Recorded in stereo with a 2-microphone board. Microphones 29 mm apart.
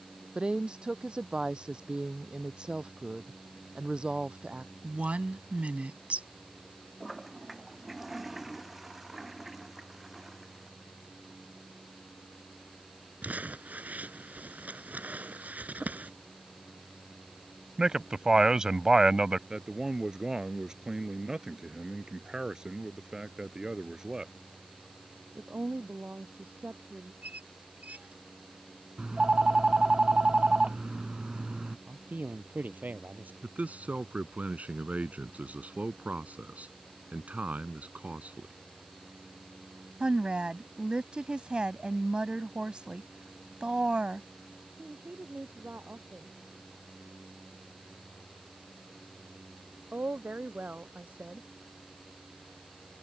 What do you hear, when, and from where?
0.3 s a woman speaking: 35° right (ahead or behind)
4.8 s a woman speaking: 50° right (ahead or behind)
7.0 s a toilet flushing: 5° right (ahead or behind)
13.2 s crumpling: 70° right (ahead or behind)
17.8 s a man speaking: 25° right (ahead or behind)
19.5 s a man speaking: 25° right (ahead or behind)
25.4 s a woman speaking: 80° right
27.2 s a squeak: 65° right (ahead or behind)
29.0 s a phone ringing: 35° right (ahead or behind)
31.9 s a man speaking: 80° right
33.4 s a man speaking: 60° right (ahead or behind)
40.0 s a woman speaking: 35° right (ahead or behind)
44.8 s a woman speaking: 75° right (ahead or behind)
49.9 s a woman speaking: 70° right (ahead or behind)